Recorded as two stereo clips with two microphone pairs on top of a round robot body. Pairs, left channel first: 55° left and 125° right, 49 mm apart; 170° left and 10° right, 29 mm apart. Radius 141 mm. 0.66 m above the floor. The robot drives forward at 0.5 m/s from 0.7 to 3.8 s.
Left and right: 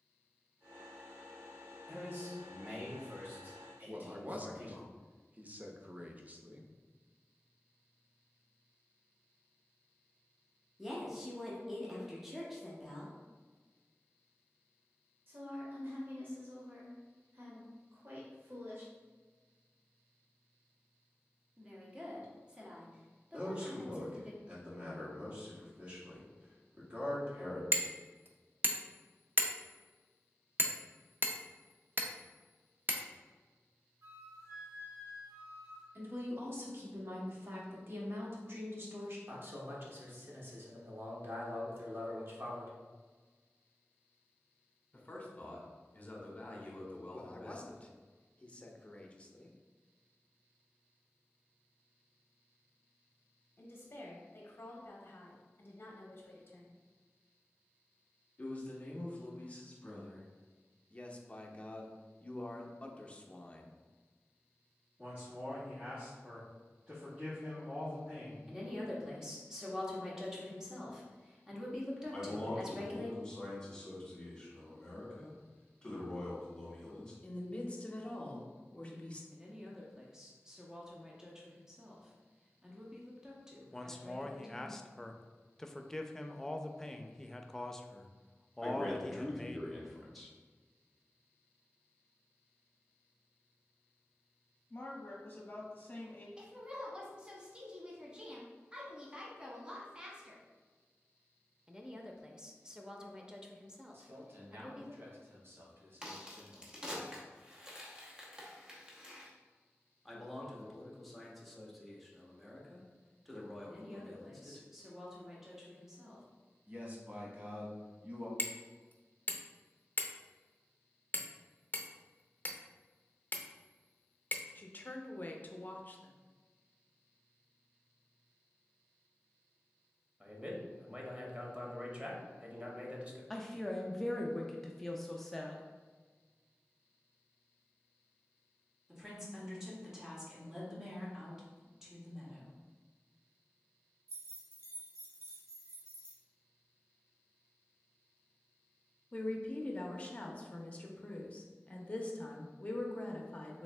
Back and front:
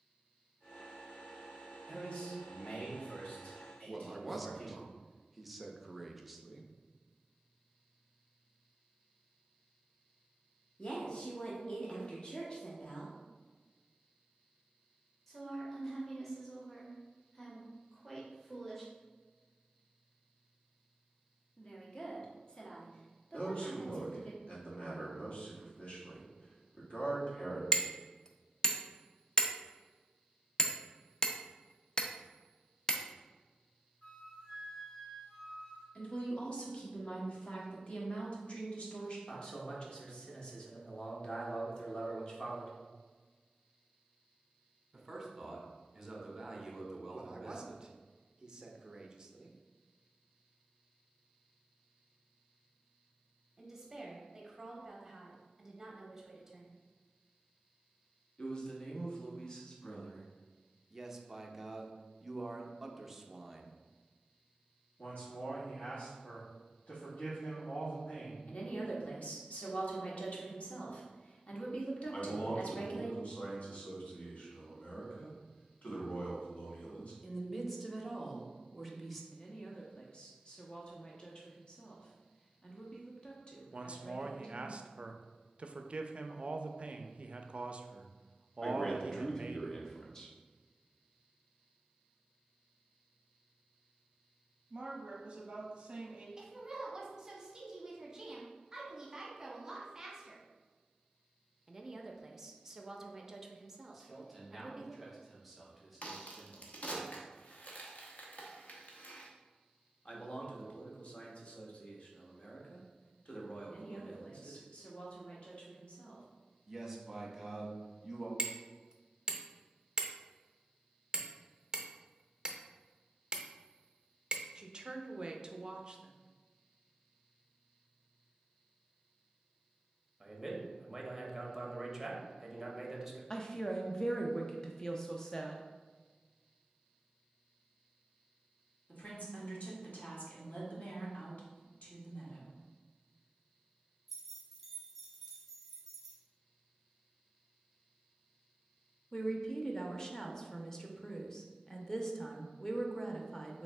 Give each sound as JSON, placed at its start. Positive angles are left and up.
{"t": 1.9, "sound": "a man speaking", "azimuth_deg": -150, "distance_m": 1.8}
{"t": 3.9, "sound": "a man speaking", "azimuth_deg": -115, "distance_m": 0.7}
{"t": 10.8, "sound": "a woman speaking", "azimuth_deg": 160, "distance_m": 0.9}
{"t": 15.3, "sound": "a woman speaking", "azimuth_deg": -120, "distance_m": 1.0}
{"t": 21.6, "sound": "a woman speaking", "azimuth_deg": -170, "distance_m": 1.4}
{"t": 23.3, "sound": "a man speaking", "azimuth_deg": -175, "distance_m": 1.8}
{"t": 27.7, "sound": "hammering", "azimuth_deg": -145, "distance_m": 0.6}
{"t": 34.0, "sound": "a flute", "azimuth_deg": -130, "distance_m": 1.5}
{"t": 36.0, "sound": "a woman speaking", "azimuth_deg": -150, "distance_m": 1.2}
{"t": 39.3, "sound": "a man speaking", "azimuth_deg": -145, "distance_m": 1.3}
{"t": 44.9, "sound": "a man speaking", "azimuth_deg": 75, "distance_m": 1.2}
{"t": 47.1, "sound": "a man speaking", "azimuth_deg": 40, "distance_m": 0.7}
{"t": 53.6, "sound": "a woman speaking", "azimuth_deg": 70, "distance_m": 0.8}
{"t": 58.4, "sound": "a man speaking", "azimuth_deg": 115, "distance_m": 1.1}
{"t": 60.9, "sound": "a man speaking", "azimuth_deg": 80, "distance_m": 0.7}
{"t": 65.0, "sound": "a man speaking", "azimuth_deg": 180, "distance_m": 1.4}
{"t": 68.5, "sound": "a woman speaking", "azimuth_deg": 165, "distance_m": 1.3}
{"t": 72.1, "sound": "a man speaking", "azimuth_deg": 140, "distance_m": 1.9}
{"t": 77.2, "sound": "a woman speaking", "azimuth_deg": 105, "distance_m": 1.0}
{"t": 79.3, "sound": "a woman speaking", "azimuth_deg": 175, "distance_m": 0.8}
{"t": 83.7, "sound": "a man speaking", "azimuth_deg": -25, "distance_m": 0.5}
{"t": 88.6, "sound": "a man speaking", "azimuth_deg": 150, "distance_m": 0.8}
{"t": 94.7, "sound": "a woman speaking", "azimuth_deg": 25, "distance_m": 1.1}
{"t": 96.4, "sound": "a woman speaking", "azimuth_deg": -80, "distance_m": 1.1}
{"t": 101.7, "sound": "a woman speaking", "azimuth_deg": -95, "distance_m": 0.7}
{"t": 103.9, "sound": "a man speaking", "azimuth_deg": -110, "distance_m": 1.4}
{"t": 106.0, "sound": "a crack", "azimuth_deg": 170, "distance_m": 1.0}
{"t": 110.0, "sound": "a man speaking", "azimuth_deg": 150, "distance_m": 1.1}
{"t": 113.6, "sound": "a woman speaking", "azimuth_deg": 165, "distance_m": 1.1}
{"t": 116.7, "sound": "a man speaking", "azimuth_deg": -100, "distance_m": 1.3}
{"t": 118.4, "sound": "hammering", "azimuth_deg": 50, "distance_m": 0.7}
{"t": 124.5, "sound": "a woman speaking", "azimuth_deg": 40, "distance_m": 0.6}
{"t": 130.2, "sound": "a man speaking", "azimuth_deg": -105, "distance_m": 1.1}
{"t": 133.3, "sound": "a woman speaking", "azimuth_deg": 145, "distance_m": 0.5}
{"t": 138.9, "sound": "a woman speaking", "azimuth_deg": 160, "distance_m": 1.5}
{"t": 144.1, "sound": "keys jangling", "azimuth_deg": -100, "distance_m": 1.3}
{"t": 149.1, "sound": "a woman speaking", "azimuth_deg": 115, "distance_m": 0.7}